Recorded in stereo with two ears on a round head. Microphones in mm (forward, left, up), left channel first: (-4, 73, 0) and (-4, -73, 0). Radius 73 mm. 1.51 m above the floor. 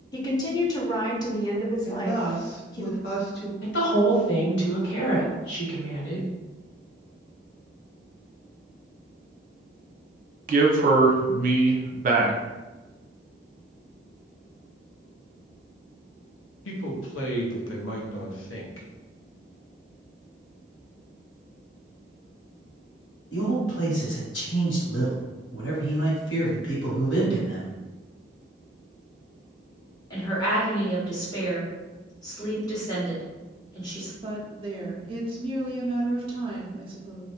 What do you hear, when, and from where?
0.1 s a woman speaking: 25° left (ahead or behind), 0.8 m
1.9 s a woman speaking: 60° left (ahead or behind), 1.3 m
3.6 s a woman speaking: 75° left (ahead or behind), 1.7 m
10.5 s a man speaking: 50° right (ahead or behind), 0.6 m
16.6 s a man speaking: 80° left, 0.8 m
23.3 s a man speaking: 80° left, 1.5 m
30.1 s a woman speaking: 20° left (ahead or behind), 1.4 m
34.2 s a woman speaking: 30° right (ahead or behind), 0.8 m